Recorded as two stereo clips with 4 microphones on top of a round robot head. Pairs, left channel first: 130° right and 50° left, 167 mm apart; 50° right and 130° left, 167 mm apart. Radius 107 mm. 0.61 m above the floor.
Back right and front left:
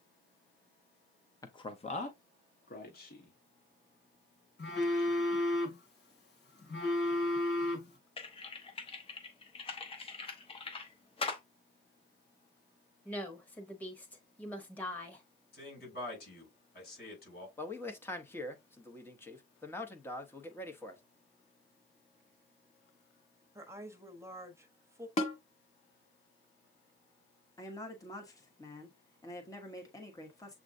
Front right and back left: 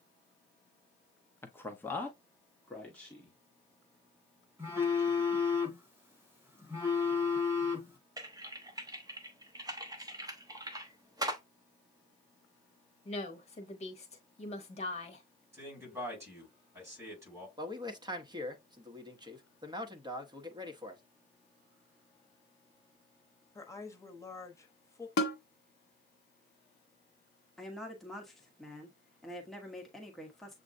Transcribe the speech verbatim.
A cravat? cried she. No, said the beast. You must die. Saying goodbye to you. I say it to all. While we waste time here, said the leading chief, the mountain dogs will get ready for it. Her eyes were large, full... I am not a demonstrative man, and I have never made any great fuss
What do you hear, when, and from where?
1.4 s a man speaking: 105° right, 0.8 m; by 3.4 s 135° right, 1.8 m
4.6 s a phone buzzing: 155° right, 1.5 m
8.2 s typing on a keyboard: 170° right, 1.0 m
13.1 s a woman speaking: 55° right, 1.2 m
15.5 s a man speaking: 155° right, 4 m
17.6 s a man speaking: 165° left, 1.0 m
23.6 s a woman speaking: 5° right, 1.0 m
25.2 s a snare drum: 75° right, 0.8 m
27.6 s a woman speaking: 135° right, 1.2 m